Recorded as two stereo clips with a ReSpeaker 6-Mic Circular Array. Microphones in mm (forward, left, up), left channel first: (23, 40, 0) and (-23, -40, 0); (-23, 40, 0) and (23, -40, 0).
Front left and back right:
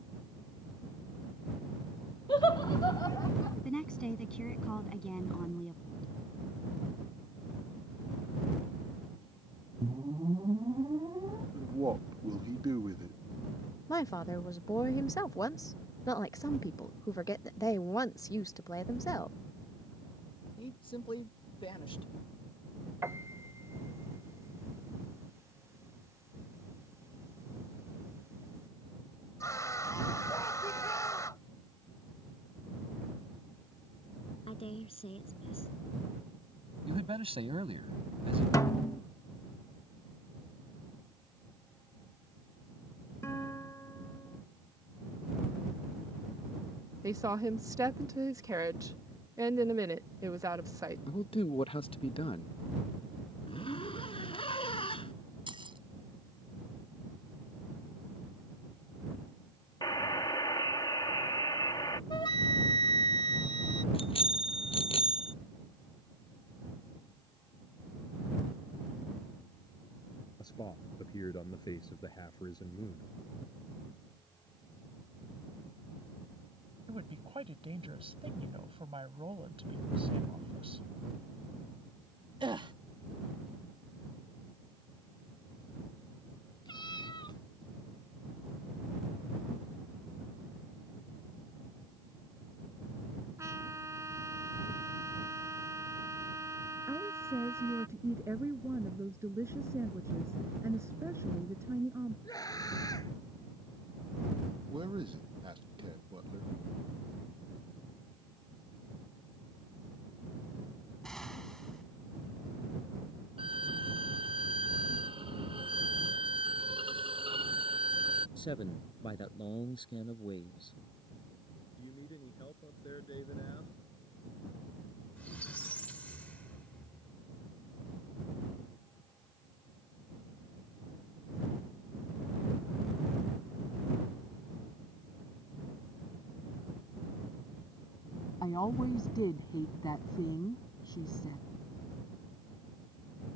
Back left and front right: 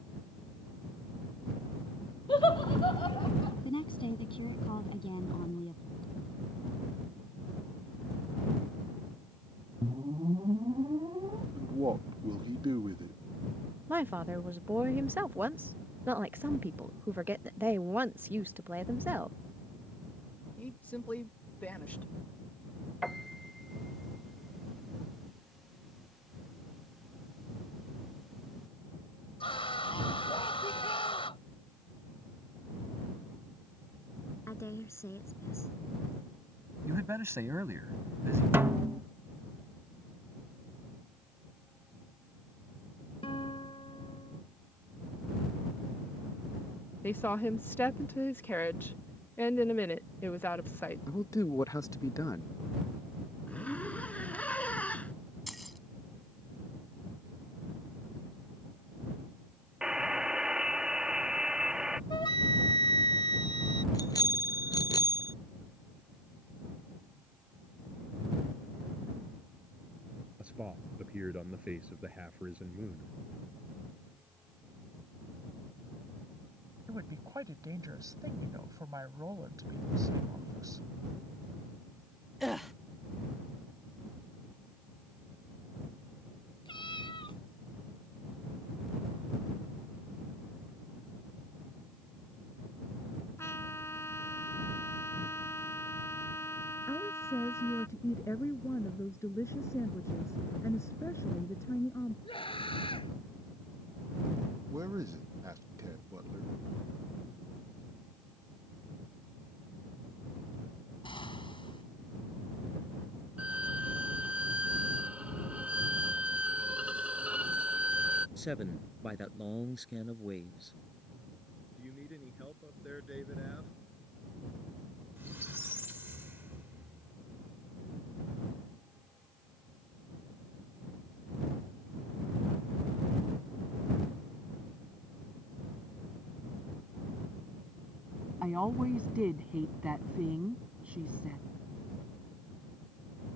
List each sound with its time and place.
2.3 s laughter: 95° left; by 3.5 s 110° left
3.6 s a woman speaking: 140° left
9.8 s a whoosh: 80° right
11.5 s a man speaking: 80° right
13.9 s a woman speaking: 10° left
20.6 s a woman speaking: 50° left
23.0 s a piano: 145° right
29.4 s a scream: 115° left
34.5 s a woman speaking: 60° left
36.9 s a man speaking: 120° right
38.5 s a snare drum: 5° left
43.2 s a guitar: 120° left
47.0 s a woman speaking: 175° right
51.1 s a man speaking: 70° left
53.5 s a zipper: 45° left
55.5 s keys jangling: 150° right
59.8 s a buzzer: 20° left
62.1 s a flute: 90° left
63.9 s a bicycle bell: 75° left
70.4 s a man speaking: 15° left
76.9 s a woman speaking: 110° right
82.4 s a gasp: 145° right
86.7 s a cat meowing: 95° left
93.4 s a trumpet: straight behind
96.9 s a woman speaking: straight behind
102.2 s a scream: 110° left
104.7 s a man speaking: 105° right
111.0 s an explosion: 145° left
113.4 s a violin: 135° right
118.4 s a man speaking: 30° left
121.8 s a man speaking: 25° left
125.2 s a squeak: 5° right
138.4 s a woman speaking: 15° left